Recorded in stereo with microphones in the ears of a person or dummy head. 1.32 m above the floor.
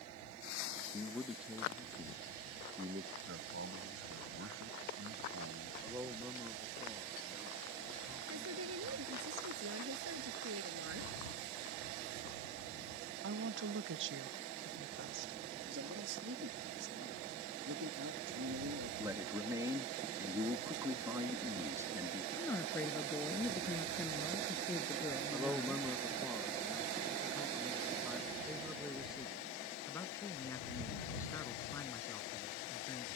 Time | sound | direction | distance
0.8 | a man speaking | 5° left (ahead or behind) | ?
3.2 | a man speaking | 70° right (ahead or behind) | ?
5.8 | a man speaking | 20° right (ahead or behind) | ?
8.3 | a woman speaking | 85° right | ?
13.2 | a woman speaking | 70° right (ahead or behind) | ?
15.7 | a man speaking | 75° right (ahead or behind) | ?
19.0 | a man speaking | 10° right (ahead or behind) | ?
22.3 | a woman speaking | 15° left (ahead or behind) | ?
25.3 | a man speaking | 5° left (ahead or behind) | ?
29.9 | a man speaking | 20° left (ahead or behind) | ?